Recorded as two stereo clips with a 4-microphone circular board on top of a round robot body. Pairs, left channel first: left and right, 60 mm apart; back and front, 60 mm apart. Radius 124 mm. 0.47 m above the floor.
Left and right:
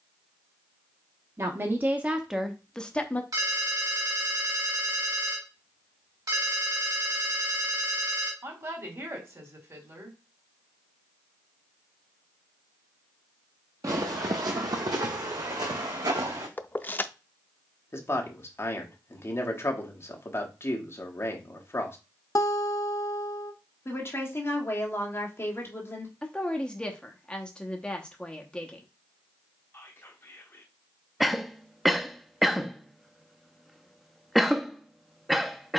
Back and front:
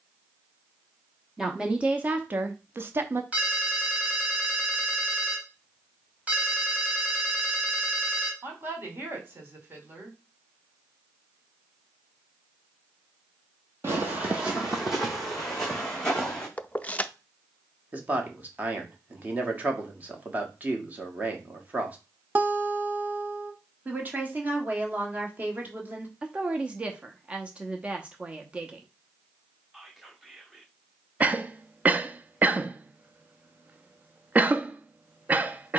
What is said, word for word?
Not many days after, the stepmother I'm glad to hear it, says the fiddler. His body was iron, and he never troubled himself about dews or rain or frost. We were tracing our way along our favorite woodland. Authorities differ as to the best way of digging. I can't be a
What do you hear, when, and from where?
1.4 s a woman speaking: 80° right, 0.9 m; by 3.2 s 35° left, 0.9 m
3.3 s a ringtone: 70° right, 2.5 m
8.4 s a woman speaking: 50° right, 1.9 m
13.8 s footsteps: 55° right, 0.8 m; by 16.5 s 100° right, 2 m
16.6 s keys jangling: 130° left, 0.5 m
17.9 s a man speaking: 55° left, 1.3 m
22.4 s a guitar: 60° left, 0.6 m
23.9 s a woman speaking: 55° left, 1.7 m
26.2 s a woman speaking: 40° left, 0.8 m
29.7 s whispering: 80° left, 1.0 m
31.2 s a cough: straight ahead, 0.7 m